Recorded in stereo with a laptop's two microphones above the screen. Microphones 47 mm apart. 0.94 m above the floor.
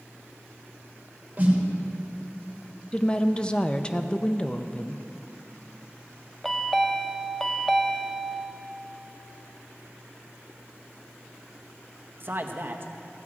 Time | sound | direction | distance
1.4 | a snare drum | 35° right (ahead or behind) | 3 m
2.9 | a woman speaking | 20° left (ahead or behind) | 0.7 m
6.4 | a chime | 5° left (ahead or behind) | 0.7 m
12.2 | a man speaking | 50° right (ahead or behind) | 0.7 m